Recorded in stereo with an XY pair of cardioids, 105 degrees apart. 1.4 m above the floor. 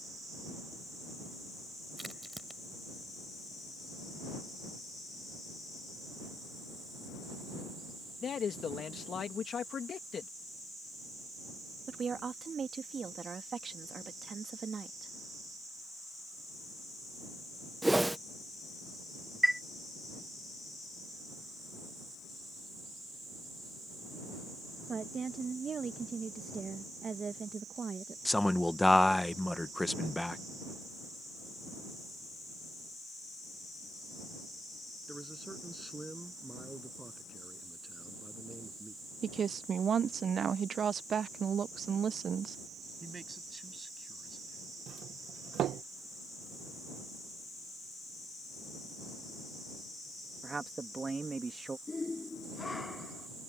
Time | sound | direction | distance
2.0 | a crack | 10° right | ?
8.2 | a man speaking | 50° left | ?
11.9 | a woman speaking | 35° right | ?
17.8 | a whoosh | 5° right | ?
19.4 | a chime | straight ahead | ?
24.9 | a woman speaking | 35° right | ?
28.2 | a man speaking | 10° left | ?
35.1 | a man speaking | 10° right | ?
39.2 | a woman speaking | 45° right | ?
43.0 | a man speaking | 25° right | ?
44.9 | a doorbell | 70° right | ?
50.4 | a man speaking | 25° right | ?
51.9 | a shout | 20° left | ?